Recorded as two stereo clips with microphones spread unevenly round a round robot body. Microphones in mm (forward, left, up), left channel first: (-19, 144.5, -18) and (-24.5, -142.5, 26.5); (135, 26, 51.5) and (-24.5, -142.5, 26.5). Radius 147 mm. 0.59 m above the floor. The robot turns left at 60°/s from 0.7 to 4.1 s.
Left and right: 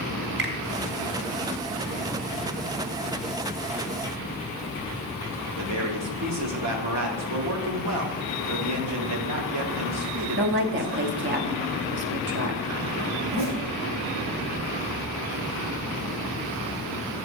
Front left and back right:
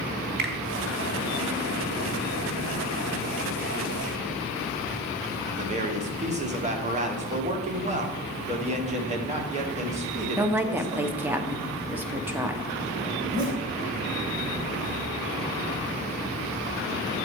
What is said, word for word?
Pieces of apparatus were working well, but the engine had not yet been speeded. Don't like that place, Captain, whispered Trot.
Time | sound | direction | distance
0.4 | a finger snap | 140° right | 1.6 m
5.6 | a man speaking | 95° right | 1.6 m
10.4 | a woman speaking | 70° right | 1.0 m
13.2 | a zipper | 95° right | 3 m